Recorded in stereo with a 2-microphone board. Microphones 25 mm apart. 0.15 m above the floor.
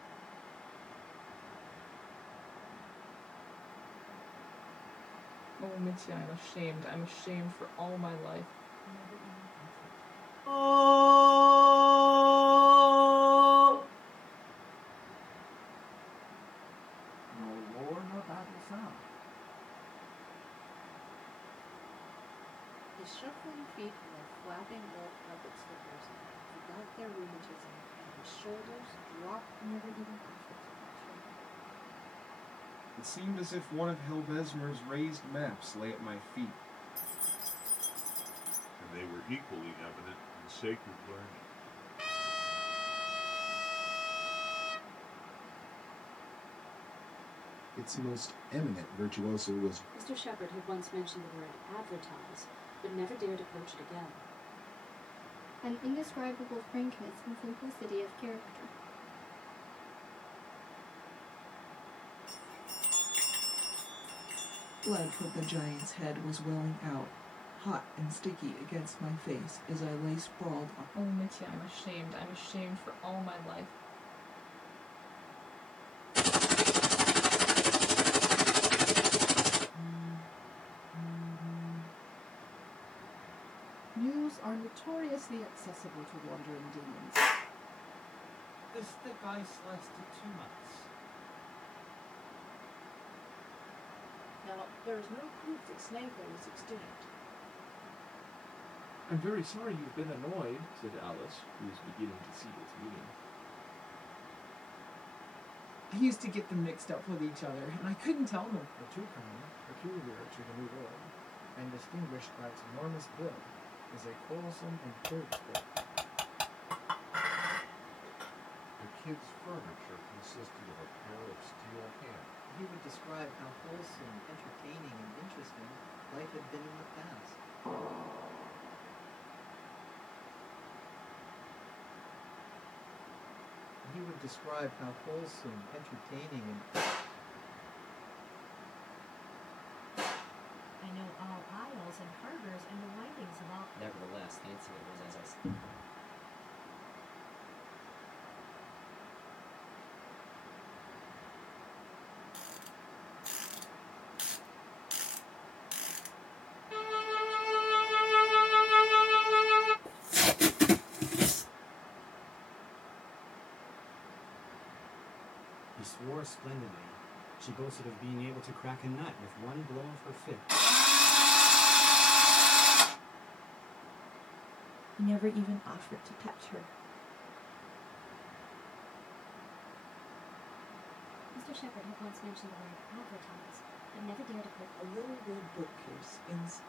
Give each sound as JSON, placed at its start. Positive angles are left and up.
{"t": 5.6, "sound": "a woman speaking", "side_deg": -5, "distance_m": 1.4}
{"t": 8.8, "sound": "a woman speaking", "side_deg": -45, "distance_m": 2.0}
{"t": 10.5, "sound": "singing", "side_deg": 25, "distance_m": 1.3}
{"t": 17.3, "sound": "a man speaking", "side_deg": -50, "distance_m": 2.0}
{"t": 23.0, "sound": "a woman speaking", "side_deg": -15, "distance_m": 2.0}
{"t": 29.6, "sound": "a woman speaking", "side_deg": -25, "distance_m": 1.5}
{"t": 33.0, "sound": "a man speaking", "side_deg": -45, "distance_m": 2.5}
{"t": 37.0, "sound": "keys jangling", "side_deg": -25, "distance_m": 1.4}
{"t": 38.8, "sound": "a man speaking", "side_deg": -10, "distance_m": 1.2}
{"t": 42.0, "sound": "a trumpet", "side_deg": -30, "distance_m": 0.5}
{"t": 47.8, "sound": "a man speaking", "side_deg": -25, "distance_m": 1.8}
{"t": 50.0, "sound": "a woman speaking", "side_deg": -40, "distance_m": 1.9}
{"t": 55.6, "sound": "a woman speaking", "side_deg": -5, "distance_m": 1.4}
{"t": 62.3, "sound": "a chime", "side_deg": -40, "distance_m": 2.0}
{"t": 64.8, "sound": "a woman speaking", "side_deg": -30, "distance_m": 1.8}
{"t": 70.9, "sound": "a woman speaking", "side_deg": -10, "distance_m": 1.8}
{"t": 76.2, "sound": "typing on a keyboard", "side_deg": 0, "distance_m": 1.1}
{"t": 79.7, "sound": "a phone buzzing", "side_deg": -20, "distance_m": 1.3}
{"t": 84.0, "sound": "a woman speaking", "side_deg": -10, "distance_m": 1.9}
{"t": 87.2, "sound": "a clap", "side_deg": 0, "distance_m": 1.5}
{"t": 88.7, "sound": "a man speaking", "side_deg": -5, "distance_m": 1.8}
{"t": 94.4, "sound": "a woman speaking", "side_deg": -40, "distance_m": 2.5}
{"t": 99.1, "sound": "a man speaking", "side_deg": -35, "distance_m": 2.0}
{"t": 105.9, "sound": "a woman speaking", "side_deg": 0, "distance_m": 1.0}
{"t": 108.8, "sound": "a man speaking", "side_deg": -35, "distance_m": 2.0}
{"t": 115.0, "sound": "cutlery clinking", "side_deg": -50, "distance_m": 2.0}
{"t": 116.7, "sound": "a clink", "side_deg": -55, "distance_m": 1.5}
{"t": 118.8, "sound": "a man speaking", "side_deg": -25, "distance_m": 2.5}
{"t": 122.5, "sound": "a man speaking", "side_deg": -20, "distance_m": 1.0}
{"t": 127.7, "sound": "an explosion", "side_deg": -40, "distance_m": 1.9}
{"t": 133.8, "sound": "a man speaking", "side_deg": 10, "distance_m": 1.3}
{"t": 136.7, "sound": "a gunshot", "side_deg": -20, "distance_m": 1.7}
{"t": 140.8, "sound": "a woman speaking", "side_deg": -10, "distance_m": 1.4}
{"t": 143.8, "sound": "a man speaking", "side_deg": -25, "distance_m": 2.0}
{"t": 145.4, "sound": "a cupboard door", "side_deg": -10, "distance_m": 2.0}
{"t": 152.3, "sound": "a rattle", "side_deg": -40, "distance_m": 0.5}
{"t": 156.7, "sound": "a violin", "side_deg": -75, "distance_m": 0.9}
{"t": 159.8, "sound": "tape being pulled", "side_deg": -10, "distance_m": 2.0}
{"t": 165.8, "sound": "a man speaking", "side_deg": 20, "distance_m": 1.0}
{"t": 170.5, "sound": "a drill", "side_deg": -45, "distance_m": 1.2}
{"t": 175.0, "sound": "a woman speaking", "side_deg": -15, "distance_m": 1.1}
{"t": 181.3, "sound": "a woman speaking", "side_deg": -50, "distance_m": 2.0}
{"t": 184.8, "sound": "a woman speaking", "side_deg": -25, "distance_m": 2.0}